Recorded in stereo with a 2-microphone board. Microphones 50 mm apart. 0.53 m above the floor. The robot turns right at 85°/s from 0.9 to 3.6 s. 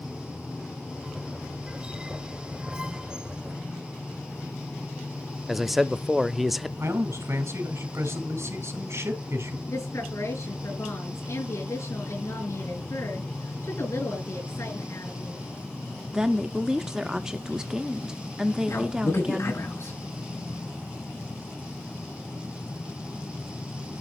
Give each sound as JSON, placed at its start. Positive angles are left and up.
{"t": 5.5, "sound": "a man speaking", "side_deg": -5, "distance_m": 0.6}
{"t": 6.8, "sound": "a man speaking", "side_deg": -70, "distance_m": 3.0}
{"t": 9.7, "sound": "a woman speaking", "side_deg": 80, "distance_m": 7.0}
{"t": 16.1, "sound": "a woman speaking", "side_deg": -15, "distance_m": 0.8}
{"t": 18.7, "sound": "a man speaking", "side_deg": 70, "distance_m": 7.5}